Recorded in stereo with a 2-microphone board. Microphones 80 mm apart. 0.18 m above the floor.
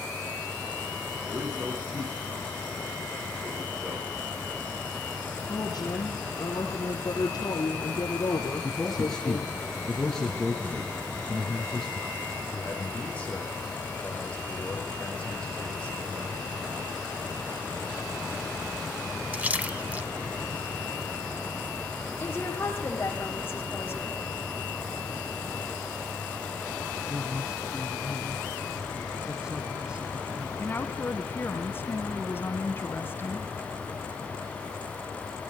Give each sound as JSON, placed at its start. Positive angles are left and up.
{"t": 1.3, "sound": "a man speaking", "side_deg": -40, "distance_m": 8.5}
{"t": 5.5, "sound": "a woman speaking", "side_deg": 45, "distance_m": 6.0}
{"t": 8.6, "sound": "a man speaking", "side_deg": 5, "distance_m": 4.0}
{"t": 12.5, "sound": "a man speaking", "side_deg": 15, "distance_m": 9.0}
{"t": 19.3, "sound": "a splash", "side_deg": -20, "distance_m": 0.9}
{"t": 22.2, "sound": "a woman speaking", "side_deg": 25, "distance_m": 8.5}
{"t": 27.1, "sound": "a man speaking", "side_deg": -10, "distance_m": 1.5}
{"t": 30.6, "sound": "a woman speaking", "side_deg": 30, "distance_m": 1.5}